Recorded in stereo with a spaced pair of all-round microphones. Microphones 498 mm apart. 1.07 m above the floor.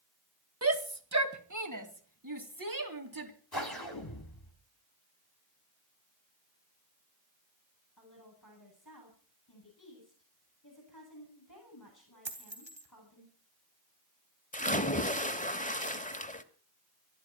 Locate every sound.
0.6 s a shout: 30° right (ahead or behind), 1.6 m; by 3.3 s 45° right (ahead or behind), 3 m
3.5 s a whoosh: 45° left (ahead or behind), 3.5 m
8.0 s a woman speaking: 35° left (ahead or behind), 9 m
12.2 s a dropped coin: 60° right (ahead or behind), 3 m
14.5 s a splash: 15° left (ahead or behind), 1.3 m